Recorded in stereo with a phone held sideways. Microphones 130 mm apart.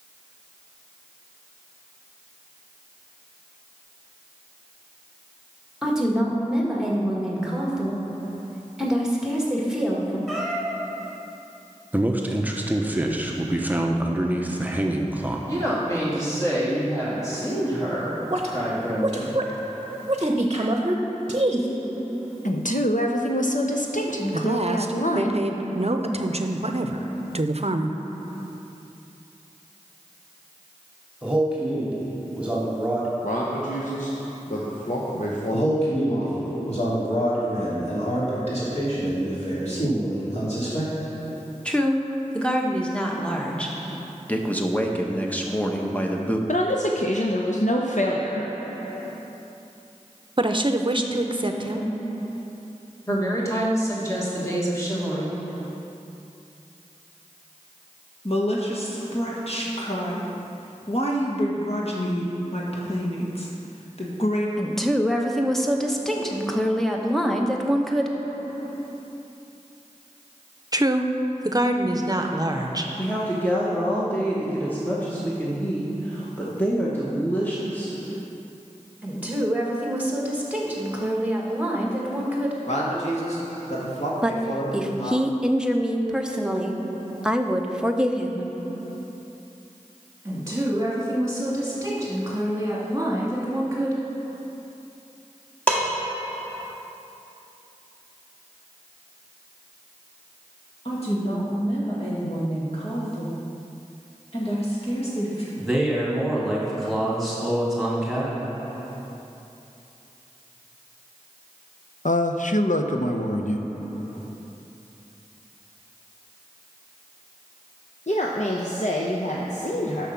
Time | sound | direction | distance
5.8 | a woman speaking | 5° right (ahead or behind) | 1.7 m
10.3 | a cat meowing | centre (ahead or behind) | 2 m
11.9 | a man speaking | 15° right (ahead or behind) | 0.8 m
15.5 | a woman speaking | 25° left (ahead or behind) | 2.5 m
18.3 | a woman speaking | 35° right (ahead or behind) | 0.7 m
22.4 | a woman speaking | 75° left (ahead or behind) | 0.8 m
24.3 | a woman speaking | 55° right (ahead or behind) | 0.5 m
31.2 | a man speaking | 10° right (ahead or behind) | 2.5 m
33.2 | a man speaking | 75° left (ahead or behind) | 0.9 m
35.5 | a man speaking | 55° left (ahead or behind) | 3 m
41.6 | a woman speaking | 10° left (ahead or behind) | 1.2 m
44.3 | a man speaking | 10° left (ahead or behind) | 0.9 m
46.5 | a woman speaking | 70° left (ahead or behind) | 0.6 m
50.4 | a woman speaking | 40° right (ahead or behind) | 0.6 m
53.1 | a woman speaking | 20° left (ahead or behind) | 1.8 m
58.2 | a woman speaking | 50° left (ahead or behind) | 1.5 m
64.6 | a woman speaking | centre (ahead or behind) | 0.8 m
70.7 | a woman speaking | 30° right (ahead or behind) | 0.7 m
73.0 | a woman speaking | 15° left (ahead or behind) | 1.0 m
79.0 | a woman speaking | 10° right (ahead or behind) | 1.5 m
82.7 | a man speaking | 55° left (ahead or behind) | 2 m
84.2 | a woman speaking | 5° right (ahead or behind) | 0.7 m
90.2 | a woman speaking | 25° right (ahead or behind) | 2 m
95.7 | dishes clattering | 10° left (ahead or behind) | 1.6 m
100.8 | a woman speaking | 50° left (ahead or behind) | 2 m
105.6 | a man speaking | centre (ahead or behind) | 2.5 m
112.0 | a man speaking | 75° left (ahead or behind) | 0.6 m
118.1 | a woman speaking | 60° left (ahead or behind) | 0.7 m